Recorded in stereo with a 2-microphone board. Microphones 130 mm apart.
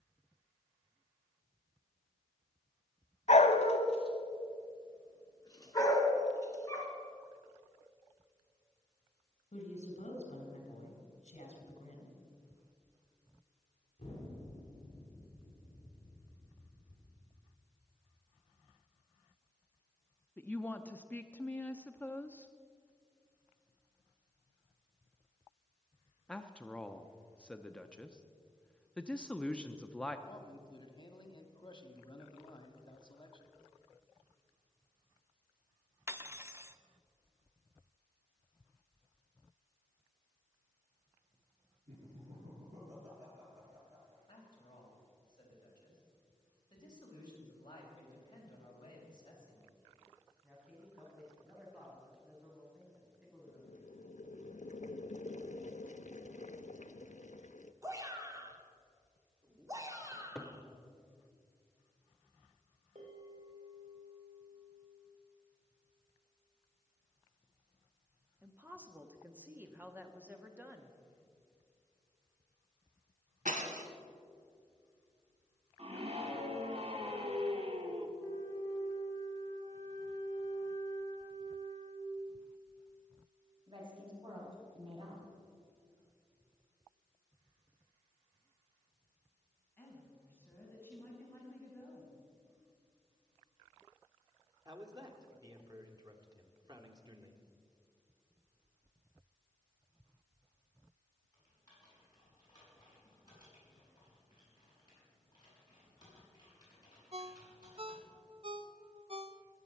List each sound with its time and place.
3.3 s a dog barking: 60° left (ahead or behind), 0.9 m; by 6.9 s 20° left (ahead or behind), 2.5 m
9.5 s a woman speaking: 60° left (ahead or behind), 3.5 m
14.0 s an explosion: 40° left (ahead or behind), 5.5 m
20.4 s a woman speaking: 10° left (ahead or behind), 0.5 m
26.3 s a man speaking: 5° left (ahead or behind), 0.6 m
30.3 s a man speaking: 40° left (ahead or behind), 1.4 m
36.1 s cutlery clinking: 20° right (ahead or behind), 0.6 m
41.9 s laughter: 70° right (ahead or behind), 7 m
44.3 s a man speaking: 35° left (ahead or behind), 4.5 m
50.4 s a man speaking: 5° right (ahead or behind), 5.5 m
53.5 s boiling: 70° left (ahead or behind), 0.6 m
57.8 s a shout: 25° right (ahead or behind), 2.0 m
60.1 s a cupboard door: 5° left (ahead or behind), 1.4 m
63.0 s a bell: 70° right (ahead or behind), 3 m
68.4 s a woman speaking: 15° right (ahead or behind), 1.2 m
73.5 s breaking glass: 80° right, 1.6 m
75.8 s a scream: 50° right (ahead or behind), 2 m
78.2 s a flute: 25° left (ahead or behind), 2 m
83.7 s a woman speaking: 40° right (ahead or behind), 5 m
89.8 s a woman speaking: 15° left (ahead or behind), 5 m
94.7 s a man speaking: 30° right (ahead or behind), 1.6 m
101.3 s typing on a keyboard: 30° left (ahead or behind), 7.5 m
107.1 s a ringtone: 50° right (ahead or behind), 0.5 m